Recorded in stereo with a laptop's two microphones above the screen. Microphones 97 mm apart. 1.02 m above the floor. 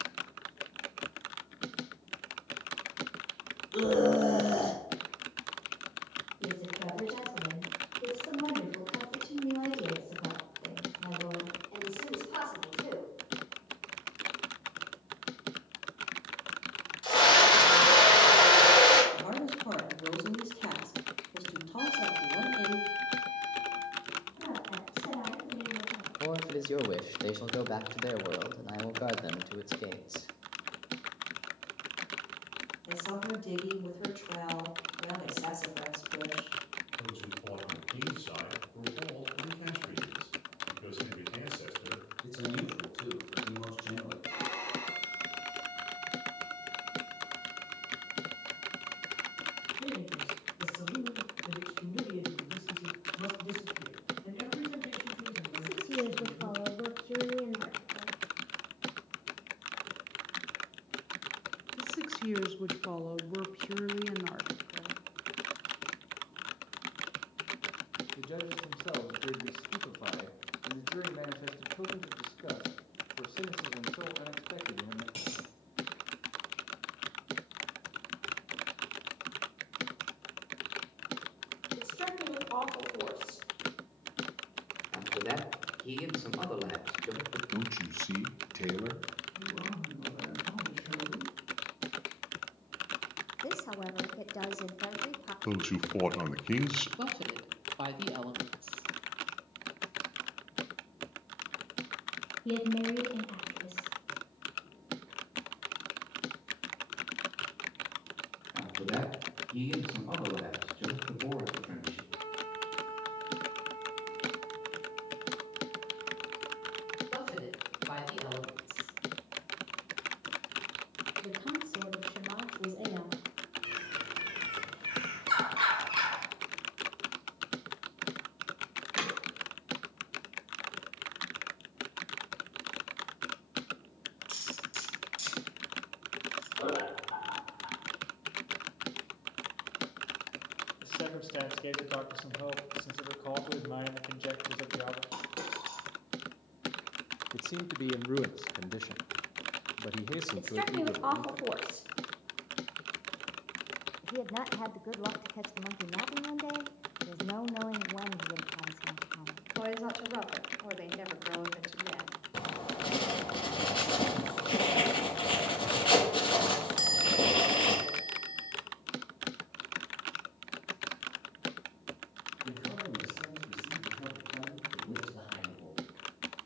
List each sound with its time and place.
3.7 s a scream: 70° left (ahead or behind), 4.5 m; by 4.8 s 75° left (ahead or behind), 3.5 m
6.4 s a woman speaking: 60° left (ahead or behind), 4.5 m
11.7 s a woman speaking: 65° left (ahead or behind), 4 m
17.0 s a scream: 55° left (ahead or behind), 4.5 m
19.1 s a woman speaking: 75° left (ahead or behind), 2.5 m
21.8 s a trumpet: 80° left, 7.5 m
24.4 s a woman speaking: 75° left (ahead or behind), 6.5 m
26.2 s a man speaking: 40° left (ahead or behind), 1.2 m
32.9 s a woman speaking: 85° left, 3 m
37.0 s a man speaking: 80° left, 4 m
42.2 s a man speaking: 40° left (ahead or behind), 4.5 m
44.2 s a violin: 25° left (ahead or behind), 1.2 m
49.8 s a man speaking: 80° left, 7 m
55.5 s a woman speaking: 25° left (ahead or behind), 1.3 m
61.8 s a woman speaking: 5° left (ahead or behind), 0.8 m
68.2 s a man speaking: 55° left (ahead or behind), 1.2 m
75.2 s a dropped coin: 75° left (ahead or behind), 6.5 m
81.8 s a woman speaking: 60° left (ahead or behind), 3 m
84.9 s a man speaking: 10° left (ahead or behind), 3 m
87.5 s a man speaking: 30° right (ahead or behind), 0.8 m
89.4 s a man speaking: 60° left (ahead or behind), 6 m
93.4 s a woman speaking: 35° left (ahead or behind), 0.7 m
95.5 s a man speaking: 5° left (ahead or behind), 0.7 m
97.0 s a woman speaking: 65° right (ahead or behind), 0.9 m
102.5 s a woman speaking: 75° left (ahead or behind), 1.3 m
108.5 s a man speaking: 15° right (ahead or behind), 2.0 m
112.1 s a flute: 75° left (ahead or behind), 4 m
117.1 s a woman speaking: 25° left (ahead or behind), 3.5 m
121.2 s a woman speaking: 55° right (ahead or behind), 1.4 m
123.6 s a bird: 55° right (ahead or behind), 1.5 m
129.0 s hammering: 10° right (ahead or behind), 1.4 m
134.3 s cutlery clinking: 65° left (ahead or behind), 6 m
136.6 s laughter: 75° left (ahead or behind), 6 m
140.8 s a man speaking: 55° left (ahead or behind), 1.5 m
145.1 s a dropped coin: 50° left (ahead or behind), 4.5 m
147.3 s a man speaking: 40° left (ahead or behind), 0.6 m
150.4 s a woman speaking: 15° right (ahead or behind), 0.8 m
154.0 s a woman speaking: 25° left (ahead or behind), 0.6 m
159.6 s a woman speaking: 15° right (ahead or behind), 1.8 m
162.3 s writing: 60° left (ahead or behind), 1.3 m
166.8 s a chime: 40° right (ahead or behind), 1.3 m
172.4 s a man speaking: 80° left, 6 m